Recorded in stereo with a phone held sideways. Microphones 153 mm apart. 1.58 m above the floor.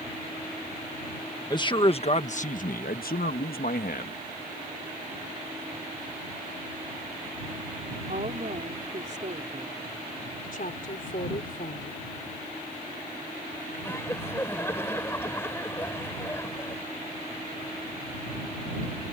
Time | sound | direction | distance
1.5 | a man speaking | 25° left (ahead or behind) | ?
8.1 | a woman speaking | 60° right (ahead or behind) | ?
10.5 | a woman speaking | 65° left (ahead or behind) | ?
13.8 | laughter | 15° left (ahead or behind) | ?